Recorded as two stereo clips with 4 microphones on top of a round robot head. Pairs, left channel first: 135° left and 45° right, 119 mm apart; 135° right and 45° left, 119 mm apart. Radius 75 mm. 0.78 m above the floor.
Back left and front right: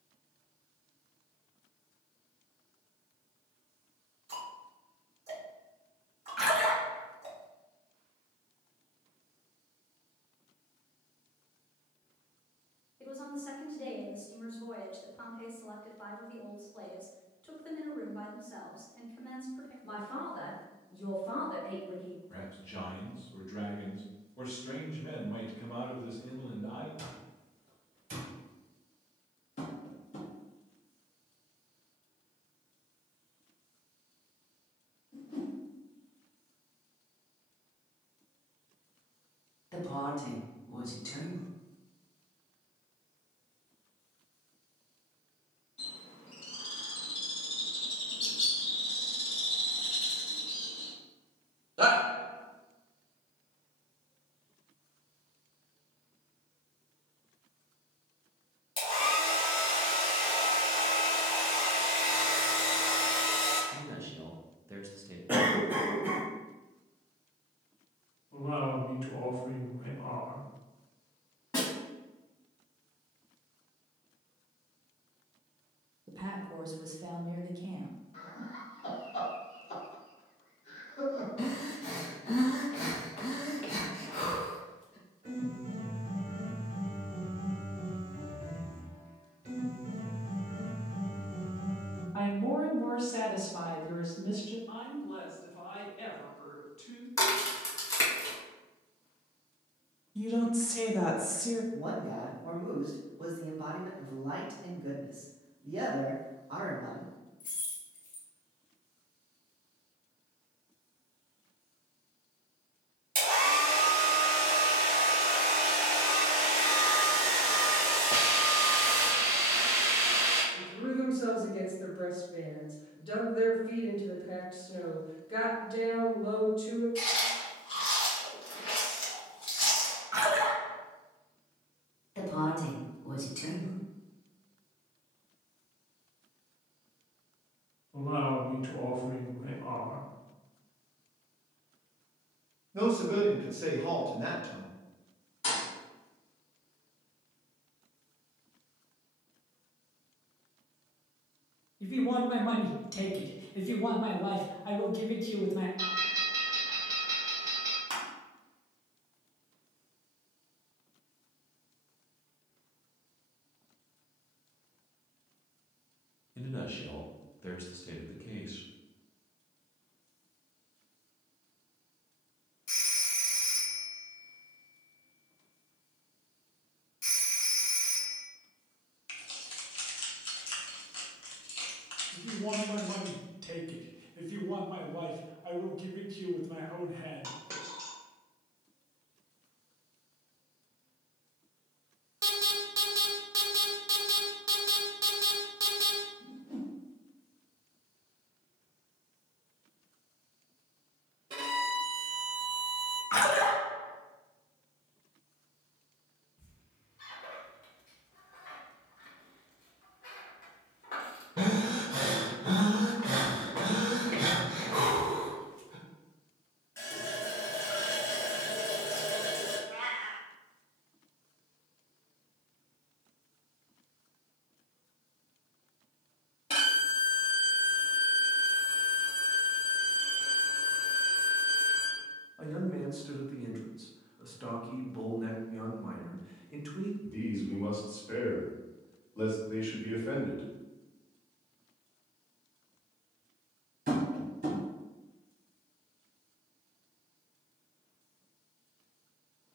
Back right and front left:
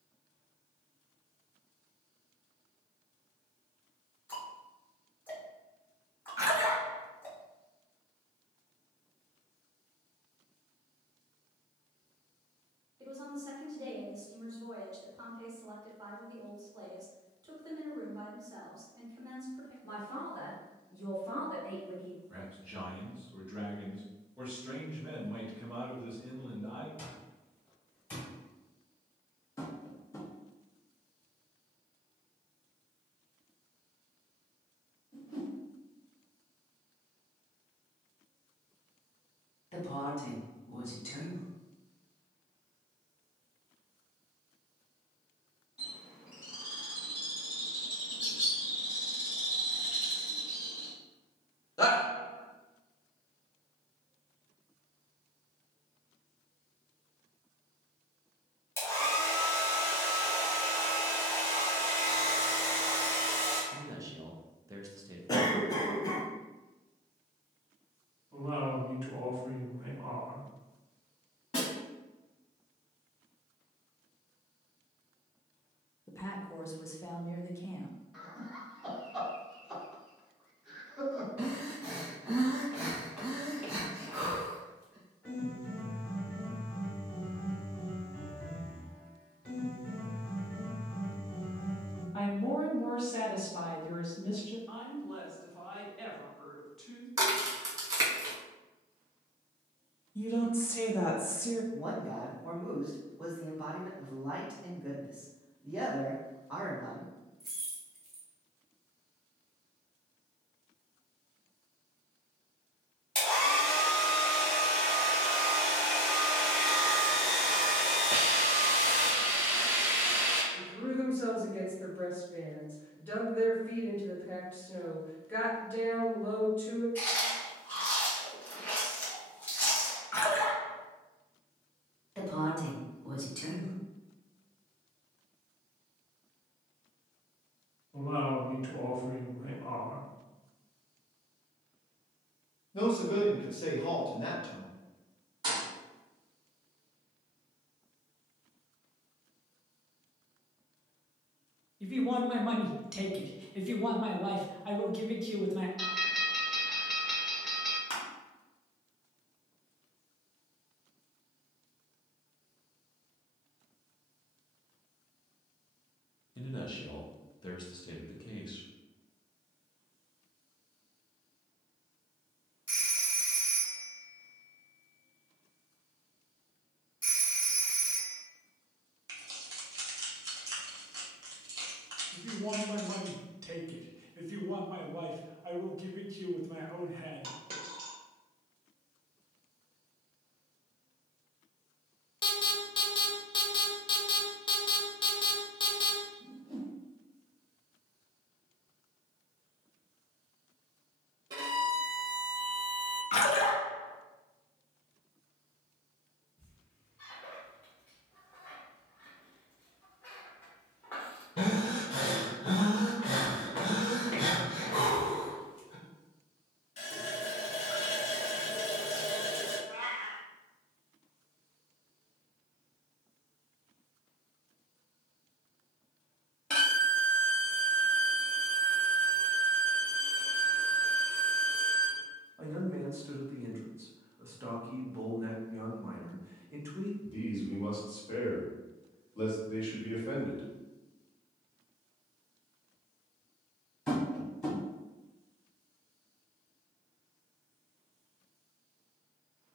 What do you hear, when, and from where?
4.3 s ticking: 65° right, 1.2 m
6.4 s a splash: 45° left, 0.9 m
13.0 s a woman speaking: 70° left, 1.2 m
19.8 s a man speaking: 170° left, 1.6 m
22.3 s a man speaking: 105° left, 1.0 m
27.0 s an alarm clock: 60° right, 1.4 m
29.6 s tapping: 160° left, 0.7 m
35.1 s a whoosh: 175° left, 1.5 m
39.7 s a woman speaking: 165° right, 1.6 m
45.8 s a bird: 120° left, 1.6 m
51.8 s a shout: 80° right, 1.1 m
58.8 s a hair dryer: 160° left, 1.0 m
63.7 s a man speaking: 5° left, 0.6 m
65.3 s a cough: 110° right, 0.9 m
68.3 s a woman speaking: 115° left, 1.4 m
71.5 s a snare drum: 165° right, 1.7 m
76.1 s a woman speaking: 80° right, 0.6 m
78.1 s laughter: 130° left, 1.2 m
81.4 s breathing: 120° left, 1.7 m
85.2 s a piano: 60° right, 1.4 m
92.1 s a woman speaking: 165° right, 1.7 m
94.7 s a woman speaking: 135° left, 1.4 m
97.2 s a crack: 90° left, 1.2 m
100.2 s a woman speaking: 135° right, 0.8 m
101.7 s a man speaking: 30° right, 1.3 m
107.4 s keys jangling: 135° left, 0.7 m
113.2 s a hair dryer: 55° right, 1.1 m
118.1 s a hiss: 5° right, 0.7 m
120.5 s a woman speaking: 155° left, 1.4 m
127.0 s chewing: 150° left, 1.1 m
130.1 s a splash: 85° right, 0.7 m
132.2 s a woman speaking: 130° left, 1.4 m
137.9 s a woman speaking: 175° left, 1.5 m
142.7 s a man speaking: 105° right, 1.1 m
145.4 s a thud: 100° left, 0.9 m
151.8 s a man speaking: 120° left, 0.8 m
155.8 s a bell: 45° right, 0.9 m
157.9 s crushing: 95° right, 0.8 m
166.3 s a man speaking: 160° right, 0.7 m
172.7 s a phone ringing: 120° left, 1.4 m
179.1 s keys jangling: 100° left, 0.8 m
182.1 s a man speaking: 5° right, 0.8 m
187.2 s a dropped coin: 15° left, 0.6 m
192.2 s an alarm: 100° right, 0.6 m
196.2 s a whoosh: 15° left, 1.5 m
201.3 s a violin: 5° right, 0.6 m
203.1 s a splash: 155° right, 0.6 m
206.4 s a squeak: 150° left, 0.8 m
211.4 s breathing: 100° right, 1.0 m
216.8 s a running tap: 155° right, 0.6 m
219.7 s a cat meowing: 20° right, 0.8 m
226.5 s a violin: 140° left, 1.1 m
232.4 s a man speaking: 45° left, 0.9 m
237.0 s a man speaking: 155° right, 1.4 m
243.9 s tapping: 55° right, 1.3 m